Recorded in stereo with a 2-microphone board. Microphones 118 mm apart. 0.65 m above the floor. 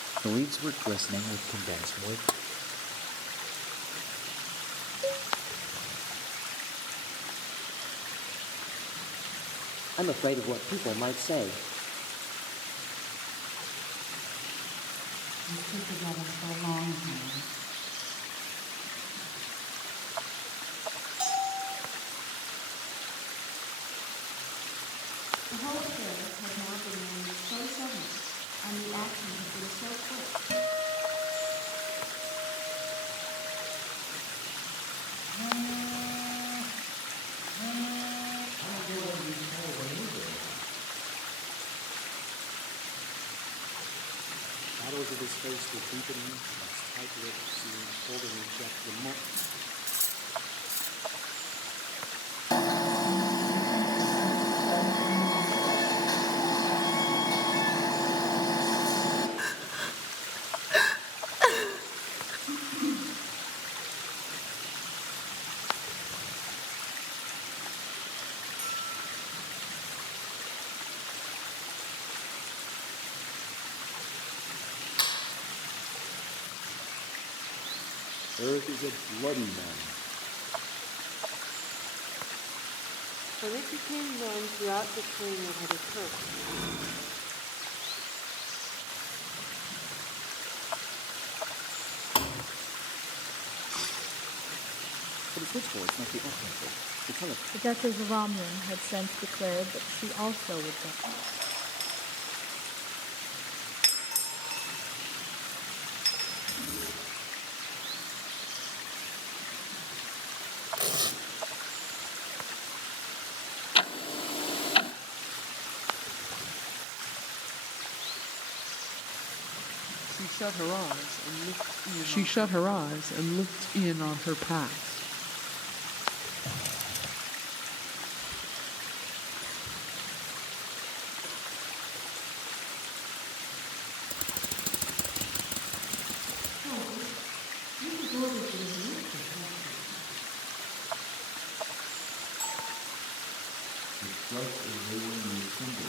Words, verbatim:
The leaves were glistening with condensed moisture. I'm afraid of what people might say. We've been together for a long time. The whole affair has now been managed so suddenly, and the action has been so quick. Shadows of his face were deepening, and his tight lips seemed holding in check the moment. Earth is a bloody man. When it became known throughout the train what had occurred, but a switchboard's not the operator. The telephone. The Duchess of Omnium had since declared that she also would die. She shut her eyes and looked in. She shut her eyes and looked in on her past. It's like a railway in the assembly.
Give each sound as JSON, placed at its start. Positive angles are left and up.
{"t": 0.2, "sound": "a man speaking", "side_deg": -20, "distance_m": 0.7}
{"t": 2.3, "sound": "tapping", "side_deg": 40, "distance_m": 1.0}
{"t": 5.0, "sound": "a cowbell", "side_deg": -30, "distance_m": 0.7}
{"t": 10.0, "sound": "a man speaking", "side_deg": 50, "distance_m": 1.2}
{"t": 15.5, "sound": "a woman speaking", "side_deg": 40, "distance_m": 4.0}
{"t": 21.2, "sound": "a bell", "side_deg": -5, "distance_m": 7.0}
{"t": 25.5, "sound": "a woman speaking", "side_deg": 30, "distance_m": 5.5}
{"t": 30.5, "sound": "a guitar", "side_deg": -70, "distance_m": 2.5}
{"t": 35.2, "sound": "a phone buzzing", "side_deg": 60, "distance_m": 2.0}
{"t": 38.6, "sound": "a man speaking", "side_deg": 75, "distance_m": 9.5}
{"t": 44.8, "sound": "a man speaking", "side_deg": -45, "distance_m": 1.7}
{"t": 49.2, "sound": "cutlery clinking", "side_deg": -25, "distance_m": 1.9}
{"t": 52.5, "sound": "an alarm", "side_deg": 35, "distance_m": 4.0}
{"t": 59.4, "sound": "crying", "side_deg": 0, "distance_m": 1.2}
{"t": 62.5, "sound": "throat clearing", "side_deg": -70, "distance_m": 6.5}
{"t": 68.6, "sound": "a bell", "side_deg": -85, "distance_m": 8.0}
{"t": 75.0, "sound": "a clap", "side_deg": 45, "distance_m": 2.0}
{"t": 78.4, "sound": "a man speaking", "side_deg": 50, "distance_m": 1.3}
{"t": 83.4, "sound": "a woman speaking", "side_deg": 15, "distance_m": 1.5}
{"t": 86.2, "sound": "a whoosh", "side_deg": -15, "distance_m": 2.0}
{"t": 92.2, "sound": "a thud", "side_deg": 50, "distance_m": 0.9}
{"t": 93.6, "sound": "a dropped coin", "side_deg": 5, "distance_m": 3.0}
{"t": 95.4, "sound": "a man speaking", "side_deg": -45, "distance_m": 1.0}
{"t": 97.5, "sound": "a woman speaking", "side_deg": -20, "distance_m": 0.7}
{"t": 101.0, "sound": "a doorbell", "side_deg": -80, "distance_m": 5.5}
{"t": 106.4, "sound": "a zipper", "side_deg": -80, "distance_m": 4.5}
{"t": 110.8, "sound": "tearing paper", "side_deg": -40, "distance_m": 3.0}
{"t": 113.8, "sound": "ticking", "side_deg": 50, "distance_m": 0.8}
{"t": 120.1, "sound": "a woman speaking", "side_deg": 30, "distance_m": 0.9}
{"t": 122.0, "sound": "a woman speaking", "side_deg": 10, "distance_m": 0.5}
{"t": 126.5, "sound": "a drawer", "side_deg": 75, "distance_m": 1.0}
{"t": 128.2, "sound": "a cough", "side_deg": 20, "distance_m": 2.5}
{"t": 134.1, "sound": "typing on a keyboard", "side_deg": -45, "distance_m": 0.6}
{"t": 136.6, "sound": "a woman speaking", "side_deg": -30, "distance_m": 7.0}
{"t": 142.4, "sound": "a bell", "side_deg": 45, "distance_m": 5.5}
{"t": 144.0, "sound": "a man speaking", "side_deg": -15, "distance_m": 4.5}